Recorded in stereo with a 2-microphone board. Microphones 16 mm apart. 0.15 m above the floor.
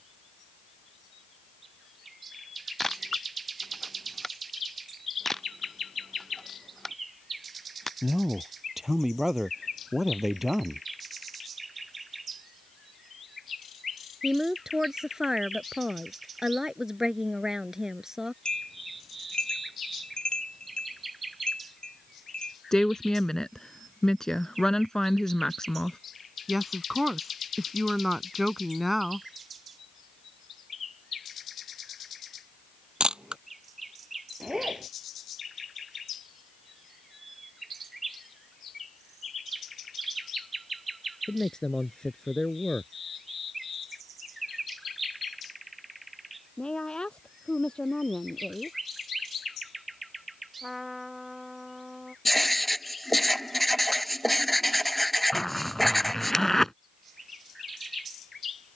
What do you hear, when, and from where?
2.8 s a camera shutter: 20° left (ahead or behind)
8.0 s a man speaking: 20° right (ahead or behind)
14.2 s a woman speaking: 35° right (ahead or behind)
18.4 s a bell: 70° left (ahead or behind)
22.7 s a woman speaking: 40° left (ahead or behind)
26.5 s a woman speaking: 10° right (ahead or behind)
33.0 s a camera shutter: 65° right (ahead or behind)
34.4 s a zipper: 40° right (ahead or behind)
41.3 s a man speaking: 45° left (ahead or behind)
46.6 s a woman speaking: 70° left (ahead or behind)
50.6 s a trumpet: 5° right (ahead or behind)
52.2 s writing: 5° left (ahead or behind)
55.3 s a zipper: 25° left (ahead or behind)